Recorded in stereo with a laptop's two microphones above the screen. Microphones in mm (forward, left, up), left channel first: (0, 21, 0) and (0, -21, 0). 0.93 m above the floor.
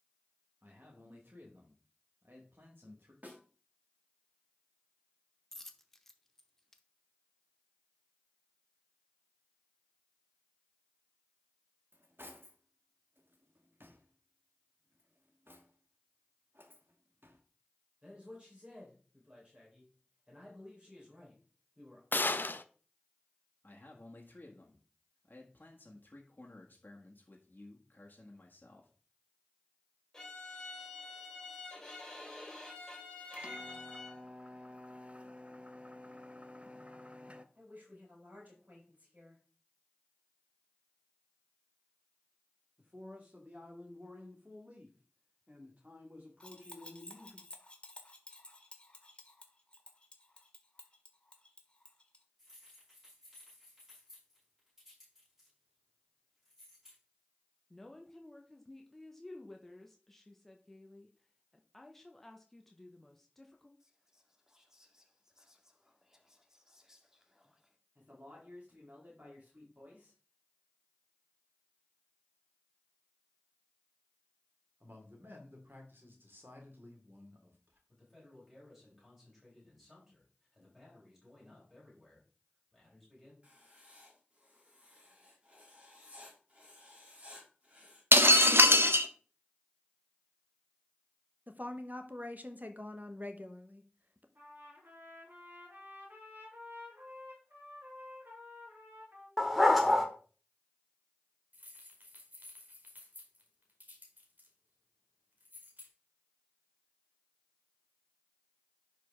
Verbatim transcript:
I have only three of them. I had planned some three... That is what she said, replied Shaggy, and I believe she is right. We were... I have only three of them. I had planned some three-corner experiments with you, Carson, and myself. I wish we had a large acquaintance here. The forests of the island were in full leaf, and the time was approaching when the usual... No one can work as neatly as you, Withers, she said gaily, and I shall ask you to do the most difficult... Has the law ears to be melted by your sweet voice? Among the men, the practice is decidedly one of... With the federal garrison concentrated in Sumter, and the batteries going up everywhere, matters begin... The farming operations had gone on regularly.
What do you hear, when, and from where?
0.6 s a man speaking: 60° right (ahead or behind), 1.4 m
3.2 s a snare drum: 40° right (ahead or behind), 1.8 m
5.5 s a dropped coin: 10° left (ahead or behind), 0.6 m
11.9 s cutlery clinking: 65° right (ahead or behind), 0.9 m
18.0 s a man speaking: 25° right (ahead or behind), 3.5 m
22.1 s a gunshot: 55° left (ahead or behind), 0.5 m
23.6 s a man speaking: 45° left (ahead or behind), 1.8 m
30.1 s a violin: 15° left (ahead or behind), 3 m
33.3 s a microwave: 30° right (ahead or behind), 0.7 m
37.5 s a woman speaking: 40° right (ahead or behind), 4.5 m
42.8 s a man speaking: 35° right (ahead or behind), 1.7 m
46.4 s cutlery clinking: 25° left (ahead or behind), 1.6 m
52.4 s keys jangling: 10° right (ahead or behind), 5 m
57.7 s a woman speaking: 5° left (ahead or behind), 0.9 m
63.8 s whispering: 15° right (ahead or behind), 1.7 m
68.0 s a man speaking: 35° right (ahead or behind), 2.5 m
74.8 s a man speaking: 60° right (ahead or behind), 2.5 m
77.9 s a man speaking: 5° right (ahead or behind), 4 m
83.4 s writing: 30° right (ahead or behind), 2.5 m
88.1 s breaking glass: 80° right, 0.8 m
91.5 s a woman speaking: 45° right (ahead or behind), 0.9 m
94.3 s a trumpet: 55° right (ahead or behind), 3 m
99.4 s a dog barking: centre (ahead or behind), 1.1 m
101.5 s keys jangling: 45° right (ahead or behind), 1.8 m